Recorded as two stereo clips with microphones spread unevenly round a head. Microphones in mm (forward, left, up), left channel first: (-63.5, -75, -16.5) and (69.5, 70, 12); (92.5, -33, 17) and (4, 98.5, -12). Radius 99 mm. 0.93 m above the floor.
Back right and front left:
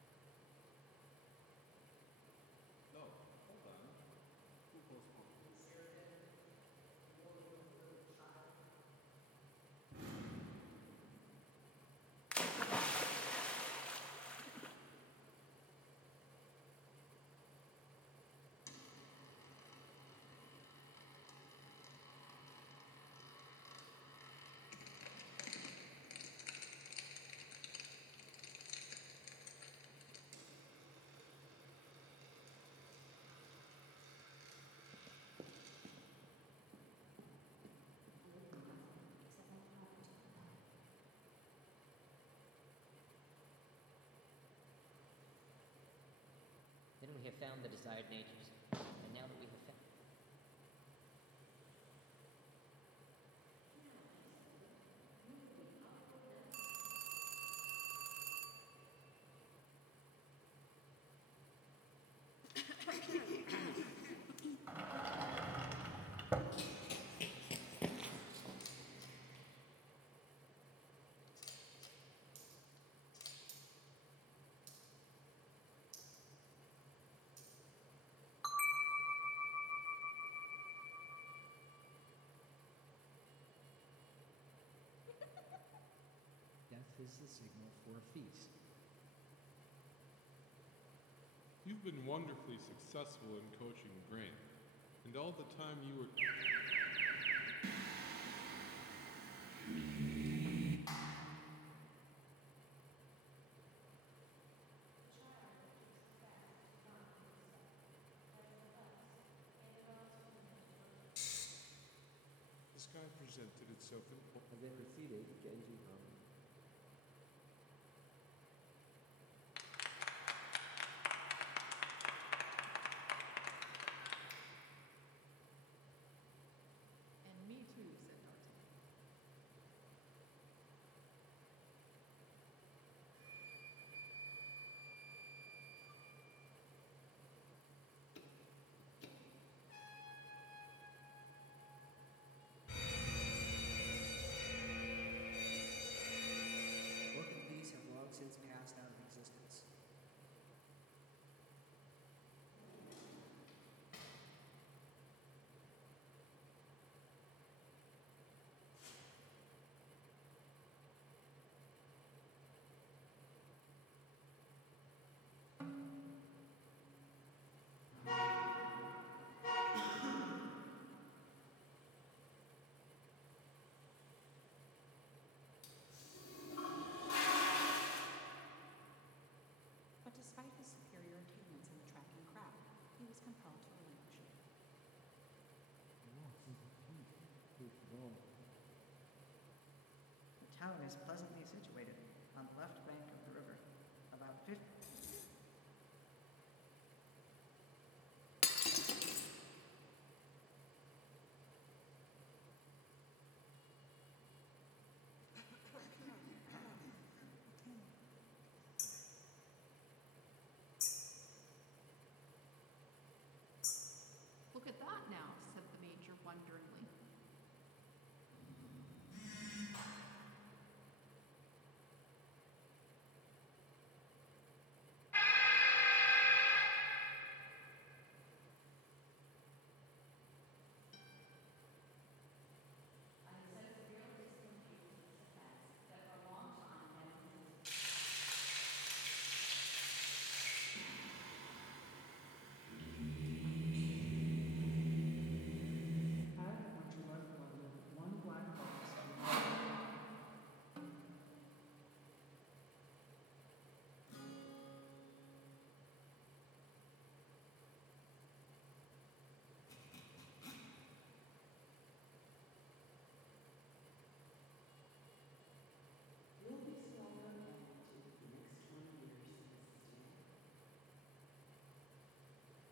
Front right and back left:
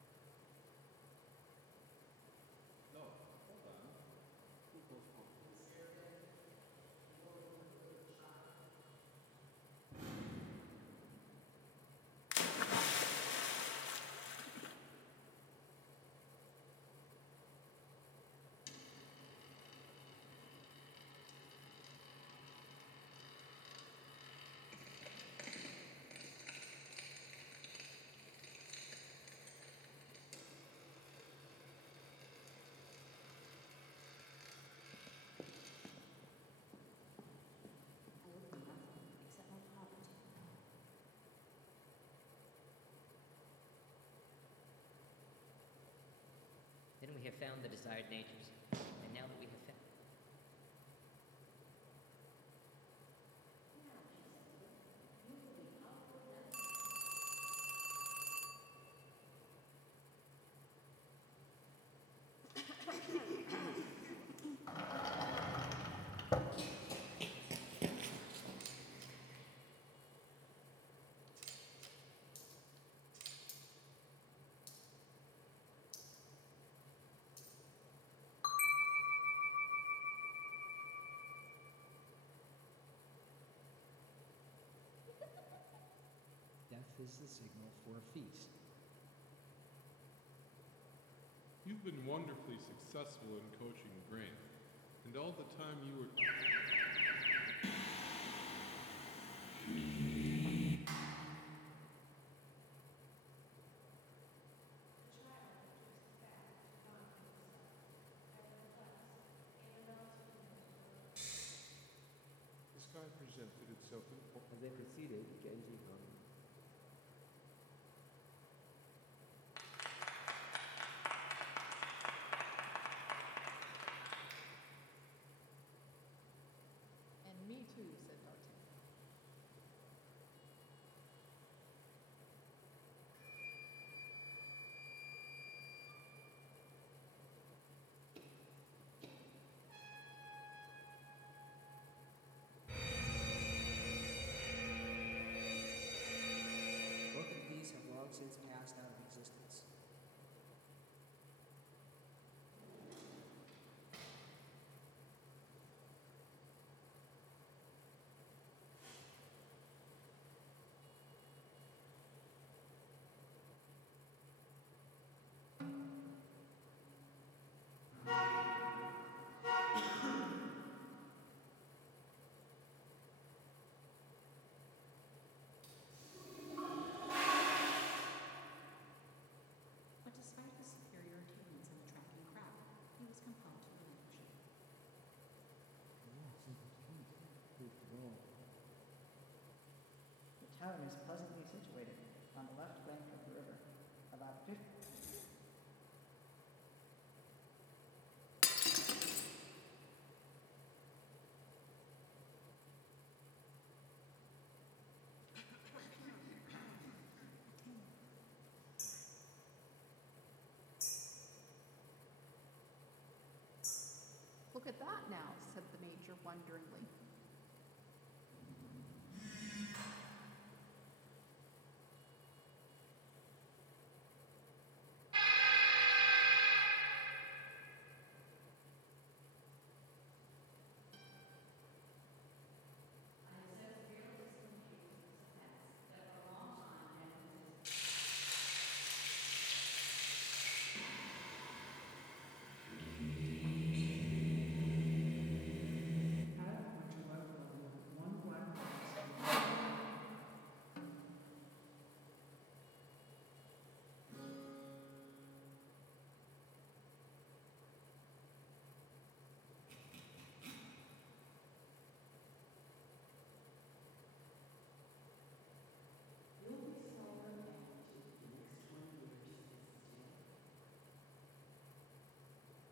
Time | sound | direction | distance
2.9 | a man speaking | 175° left | 1.2 m
5.3 | a woman speaking | 135° left | 4 m
9.9 | an explosion | 85° left | 5 m
12.3 | a splash | 50° right | 0.7 m
18.7 | a dropped coin | 50° right | 1.3 m
24.7 | crushing | 145° right | 1.1 m
30.3 | a dropped coin | 30° left | 2.5 m
34.9 | running footsteps | 40° left | 0.9 m
38.2 | a woman speaking | 20° left | 2 m
40.3 | tape being pulled | 110° left | 5 m
47.0 | a man speaking | 25° right | 0.8 m
48.7 | a gunshot | 135° left | 0.7 m
53.7 | a woman speaking | 5° left | 2.5 m
56.5 | a phone ringing | 35° left | 0.7 m
62.4 | throat clearing | 110° right | 0.6 m
64.7 | a sliding door | 15° right | 0.8 m
66.5 | running footsteps | 100° right | 1.6 m
68.6 | a camera shutter | 155° left | 1.4 m
72.3 | a dropped coin | 5° right | 2.5 m
78.4 | a bell | 40° right | 0.8 m
85.1 | a giggle | 120° right | 0.5 m
86.7 | a man speaking | 100° left | 0.5 m
91.7 | a man speaking | 100° right | 0.5 m
96.2 | an alarm | 15° left | 0.9 m
97.6 | singing | straight ahead | 0.8 m
100.9 | a clap | 155° left | 1.9 m
105.0 | a woman speaking | 20° right | 6 m
111.2 | snoring | 145° right | 1.3 m
112.8 | a man speaking | 160° right | 0.6 m
114.5 | a man speaking | 15° right | 0.7 m
119.6 | a clap | 135° right | 0.9 m
124.3 | a finger snap | 175° left | 1.9 m
127.2 | a woman speaking | 15° left | 1.0 m
133.1 | a flute | 10° left | 1.6 m
138.2 | ticking | 170° right | 1.2 m
139.7 | a trumpet | 165° right | 6 m
142.7 | a fire alarm | 145° right | 5.5 m
147.1 | a man speaking | 95° left | 1.1 m
152.5 | a drawer | 175° left | 3 m
158.7 | a whoosh | 140° right | 2.5 m
165.6 | a snare drum | 130° left | 1.5 m
167.9 | a car horn | 80° right | 4.5 m
169.7 | a cough | straight ahead | 5 m
175.6 | a toilet flushing | 155° right | 2 m
180.1 | a woman speaking | 45° right | 1.4 m
186.0 | a man speaking | 155° left | 0.8 m
190.4 | a man speaking | 125° right | 0.9 m
194.7 | a zipper | 75° right | 0.7 m
198.4 | breaking glass | 70° right | 0.8 m
205.2 | throat clearing | 60° right | 0.7 m
208.8 | hammering | 120° right | 1.5 m
214.5 | a woman speaking | 55° left | 1.0 m
218.3 | a phone buzzing | 120° right | 5 m
219.7 | dishes clattering | 160° left | 5.5 m
225.1 | an alarm | 160° left | 0.8 m
230.9 | a guitar | straight behind | 2 m
233.2 | a woman speaking | 130° left | 4.5 m
237.7 | frying | 45° right | 4 m
240.8 | singing | 25° left | 1.4 m
246.4 | a woman speaking | 160° left | 2 m
248.6 | sawing | 40° left | 1.7 m
250.8 | a snare drum | 20° right | 1.1 m
254.1 | a guitar | 155° right | 2 m
259.7 | a zipper | 160° left | 1.5 m
266.4 | a woman speaking | 85° right | 2 m